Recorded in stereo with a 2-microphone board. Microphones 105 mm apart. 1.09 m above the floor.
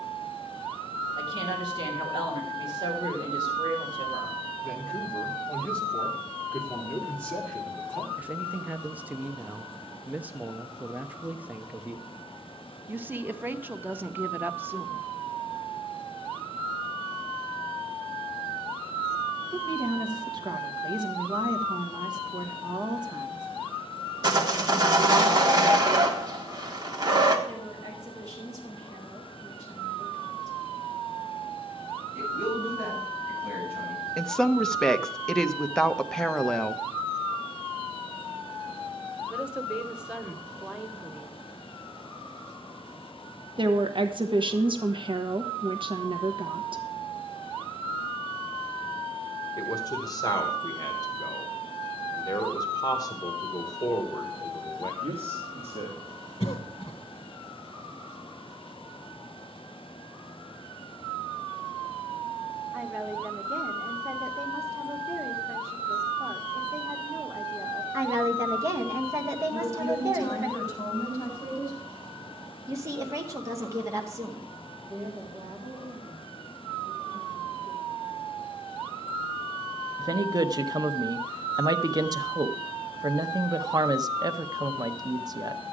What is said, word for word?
I can't understand how Eleanor could be so rude and disagreeable to her. Vancouver, on his part, could form no conception of the cause. If anything happens to you now, Miss Mona will naturally think of you. You see, if Rachel doesn't give it up soon. Put me down as a subscriber, please, and rely upon my support at all times. There were exhibitions from Carol, which I never got. It will do that, declared Tony. In some respects, it is without a parallel. Let us obey the sun blindly. There were exhibitions from Harrow, which I never got. It was to the south we had to go, and there it was possible to go forward a little way. Yes, he said. I rallied them again and said that they must have a very friendshipless heart if they had no idea of... I rallied them again and said that they must have a very friendly atonement, I pleaded. You see, if Rachel doesn't give it up soon. If any good should come of me, I might begin to hope, for nothing but harm has ever come of my deeds yet.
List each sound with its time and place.
1.1 s a woman speaking: 45° right (ahead or behind), 3.5 m
4.6 s a man speaking: 10° left (ahead or behind), 2.5 m
8.2 s a man speaking: 15° right (ahead or behind), 0.6 m
12.9 s a woman speaking: 20° right (ahead or behind), 0.6 m
19.5 s a woman speaking: 45° right (ahead or behind), 1.5 m
24.2 s sawing: 40° right (ahead or behind), 1.5 m
27.5 s a woman speaking: 40° right (ahead or behind), 5 m
32.1 s a man speaking: 20° right (ahead or behind), 9 m
34.2 s a woman speaking: 5° left (ahead or behind), 0.6 m
39.3 s a woman speaking: 10° right (ahead or behind), 1.1 m
43.6 s a woman speaking: 50° right (ahead or behind), 0.9 m
49.6 s a man speaking: 35° left (ahead or behind), 1.3 m
55.0 s a man speaking: 65° right (ahead or behind), 1.9 m
56.4 s a cough: 45° left (ahead or behind), 1.2 m
62.7 s a woman speaking: 10° right (ahead or behind), 0.8 m
67.9 s a woman speaking: 30° right (ahead or behind), 1.4 m
69.5 s a woman speaking: 30° left (ahead or behind), 4 m
72.7 s a woman speaking: 30° right (ahead or behind), 1.7 m
74.9 s a woman speaking: 50° right (ahead or behind), 2.5 m
80.0 s a man speaking: 40° right (ahead or behind), 0.6 m